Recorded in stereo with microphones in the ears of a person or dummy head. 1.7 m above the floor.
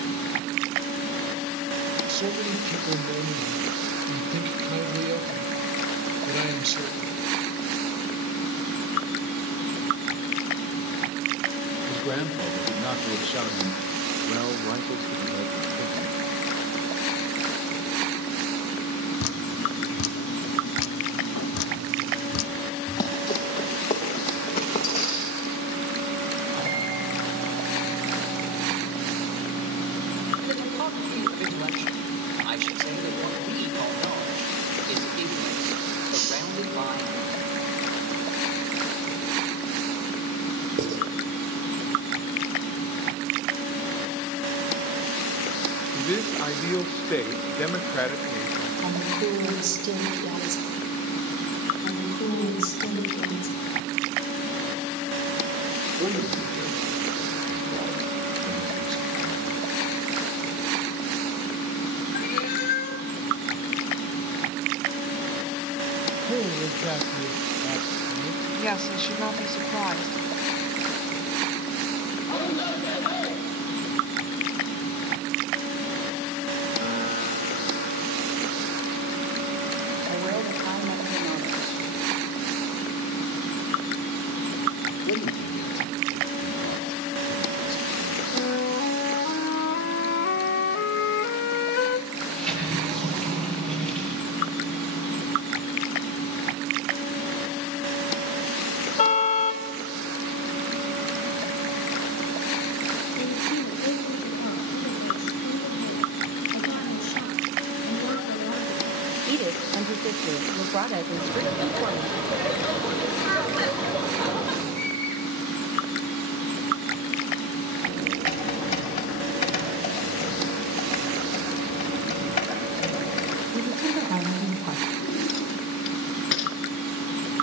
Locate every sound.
2.1 s a man speaking: 55° right (ahead or behind), 1.8 m
11.9 s a man speaking: 5° right (ahead or behind), 2 m
14.3 s a man speaking: 65° right (ahead or behind), 0.6 m
19.2 s dripping: 70° left (ahead or behind), 0.7 m
22.9 s running footsteps: 15° left (ahead or behind), 4 m; by 25.6 s 30° left (ahead or behind), 6 m
26.5 s a microwave: 40° right (ahead or behind), 5.5 m
30.4 s a man speaking: 75° right (ahead or behind), 4.5 m
36.1 s a hiss: 70° right (ahead or behind), 0.8 m
40.8 s writing: 60° right (ahead or behind), 5.5 m
45.9 s a man speaking: 5° left (ahead or behind), 0.9 m
48.8 s a woman speaking: 80° right, 5 m
51.8 s a woman speaking: 40° left (ahead or behind), 4 m
56.0 s a man speaking: 40° right (ahead or behind), 4.5 m
62.1 s a cat meowing: 45° left (ahead or behind), 1.9 m
66.3 s a man speaking: centre (ahead or behind), 1.1 m
68.6 s a woman speaking: 10° left (ahead or behind), 0.9 m
72.3 s a shout: 10° left (ahead or behind), 1.8 m
76.8 s a guitar: 35° left (ahead or behind), 7 m
80.1 s a woman speaking: 75° right (ahead or behind), 3 m
85.1 s a man speaking: 80° left, 1.3 m
88.3 s a flute: 60° left (ahead or behind), 0.6 m
92.2 s a sliding door: 40° right (ahead or behind), 8.5 m
99.0 s a car horn: 40° left (ahead or behind), 2 m
103.2 s a woman speaking: 80° left, 4.5 m
109.3 s a woman speaking: 35° right (ahead or behind), 0.8 m
111.1 s laughter: 10° right (ahead or behind), 5 m
114.7 s a scream: 5° left (ahead or behind), 9 m
117.9 s typing on a keyboard: 35° left (ahead or behind), 5 m
123.5 s a woman speaking: 40° right (ahead or behind), 2.5 m
124.9 s a drawer: 70° left (ahead or behind), 2 m